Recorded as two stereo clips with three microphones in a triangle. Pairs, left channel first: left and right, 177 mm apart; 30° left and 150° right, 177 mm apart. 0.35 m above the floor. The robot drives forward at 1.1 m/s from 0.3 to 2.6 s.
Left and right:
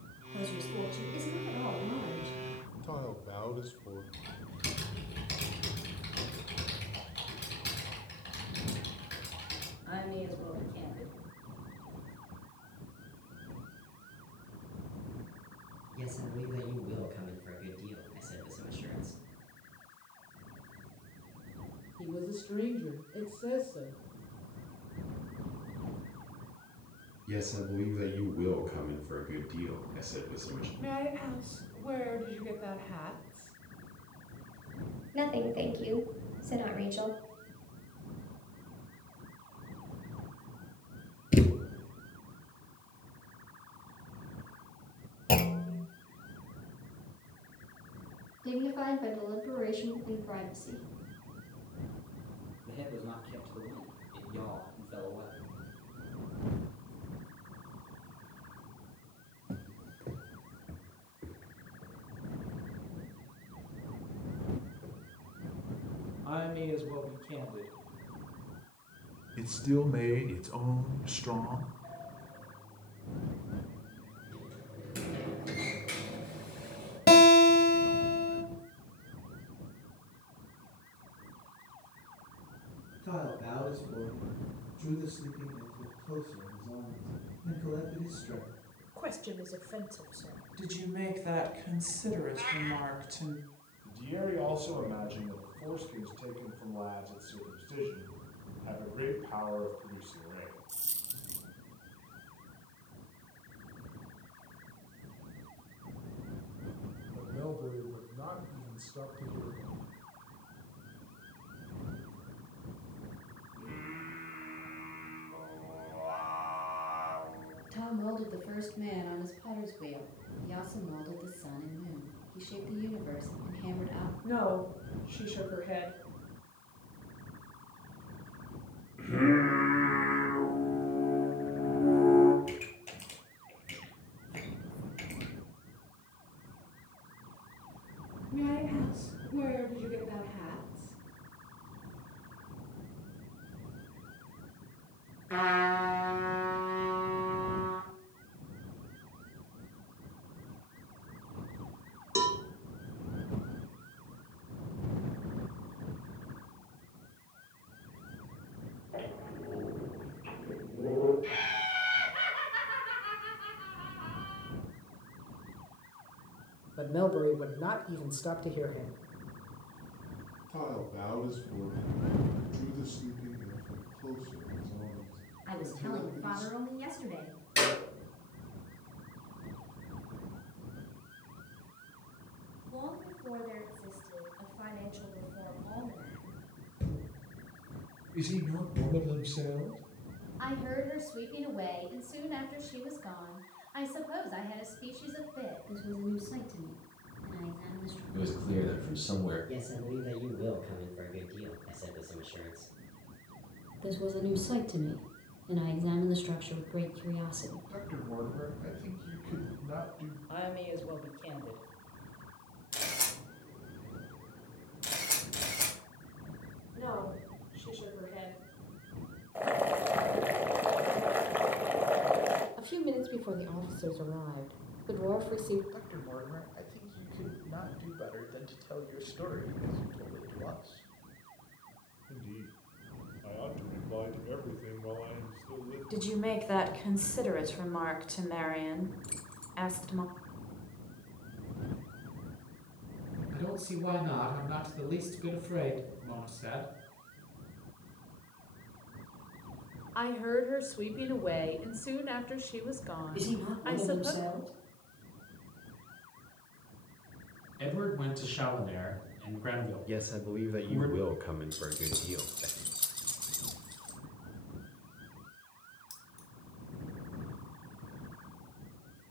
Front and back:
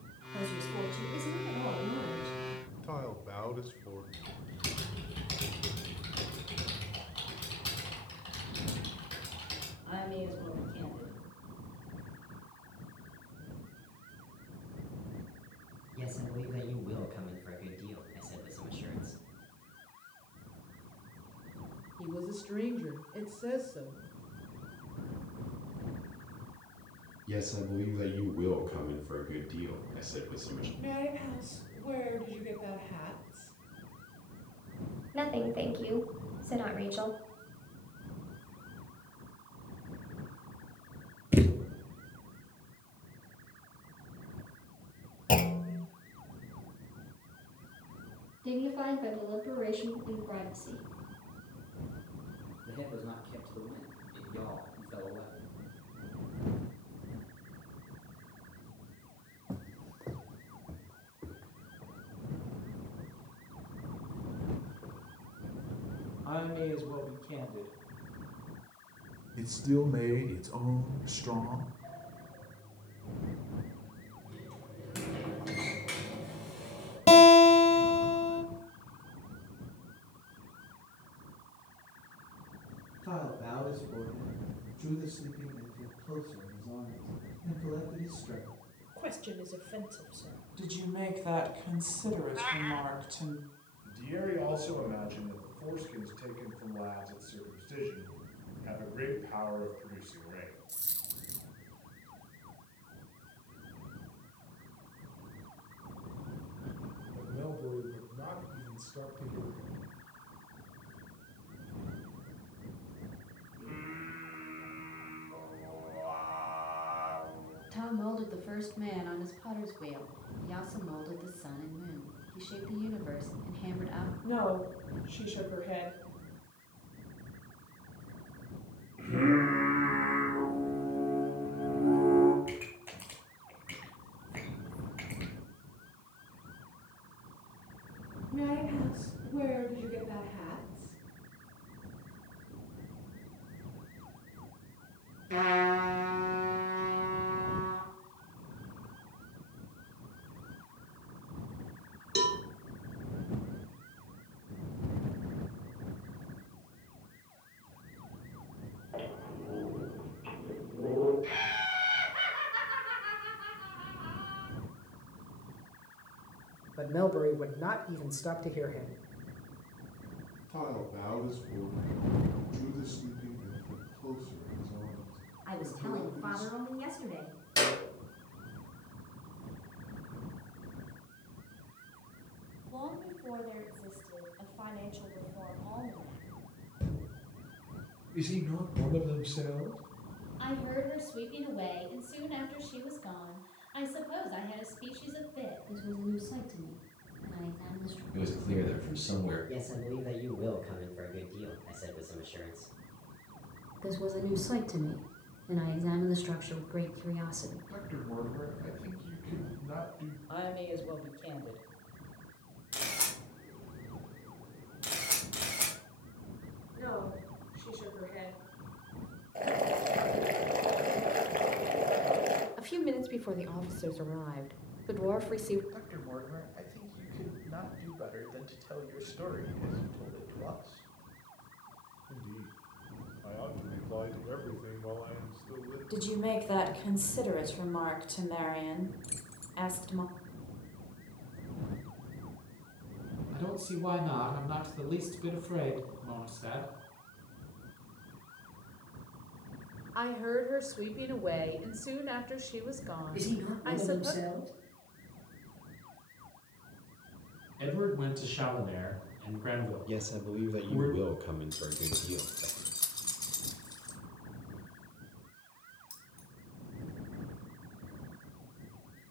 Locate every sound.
0.3 s a woman speaking: 70° right, 2.0 m; by 2.4 s 130° right, 2.5 m
2.8 s a man speaking: 105° left, 0.9 m
4.1 s typing on a keyboard: 90° left, 4.5 m
9.8 s a woman speaking: 100° right, 4 m
16.0 s a man speaking: 70° right, 3.5 m
22.0 s a woman speaking: 120° left, 1.0 m
27.3 s a man speaking: 85° right, 2.5 m
30.8 s a woman speaking: 10° left, 2.0 m
35.1 s a woman speaking: 70° right, 1.9 m
41.3 s a thud: 135° left, 0.9 m
45.3 s a clunk: 60° left, 0.5 m
48.4 s a woman speaking: 155° left, 4 m
52.6 s a man speaking: 35° right, 4.5 m
59.5 s footsteps: 80° right, 0.5 m
66.2 s a woman speaking: 35° right, 2.5 m
69.4 s a man speaking: 165° right, 1.0 m
71.8 s a sliding door: 60° right, 3.5 m
77.1 s a guitar: 75° left, 1.0 m
83.0 s a man speaking: 100° left, 3.5 m
88.8 s a woman speaking: 160° right, 1.6 m
90.6 s a woman speaking: 90° right, 2 m
92.4 s a cat meowing: 65° right, 0.7 m
93.8 s a man speaking: 140° right, 2.5 m
100.7 s a dropped coin: 140° right, 0.6 m
107.2 s a man speaking: 140° right, 2 m
113.6 s singing: 85° right, 4 m
117.6 s a woman speaking: 115° left, 2 m
124.2 s a woman speaking: 70° left, 2.5 m
129.0 s singing: 165° left, 3.5 m
132.4 s a pop: 135° left, 2 m
138.3 s a woman speaking: 105° left, 5 m
145.3 s a trumpet: 170° left, 2.5 m
152.2 s a cowbell: 165° right, 1.2 m
158.9 s a squeak: 120° left, 4 m
161.2 s laughter: 145° left, 4.5 m
166.8 s a man speaking: 75° left, 1.2 m
170.5 s a man speaking: 65° left, 2.5 m
175.4 s a woman speaking: 75° right, 4.5 m
177.6 s a clap: 100° left, 6 m
182.7 s a woman speaking: 95° right, 2 m
186.8 s a thud: 95° left, 3.5 m
188.1 s a man speaking: 65° right, 4.5 m
190.4 s a woman speaking: 20° right, 2.5 m
195.7 s a woman speaking: 95° left, 3.5 m
198.1 s a man speaking: 30° left, 2.0 m
199.5 s a man speaking: 80° right, 1.7 m
203.8 s a woman speaking: 90° right, 1.4 m
207.7 s a man speaking: 40° right, 3 m
210.3 s a woman speaking: 75° left, 1.8 m
212.7 s a camera shutter: 130° left, 4.5 m
216.8 s a woman speaking: 40° left, 2.5 m
219.3 s boiling: 170° right, 0.8 m
222.6 s a woman speaking: 60° right, 1.1 m
225.7 s a man speaking: 150° left, 1.5 m
232.1 s a man speaking: 80° left, 1.2 m
235.9 s a woman speaking: 10° left, 1.5 m
239.0 s keys jangling: 10° left, 0.6 m
243.3 s a man speaking: 95° right, 3 m
249.9 s a woman speaking: 155° left, 1.1 m
253.1 s a man speaking: 145° right, 3 m
257.6 s a man speaking: 150° left, 3.5 m
259.9 s a man speaking: 165° right, 1.0 m
261.5 s keys jangling: 35° right, 1.0 m
265.9 s keys jangling: straight behind, 3.5 m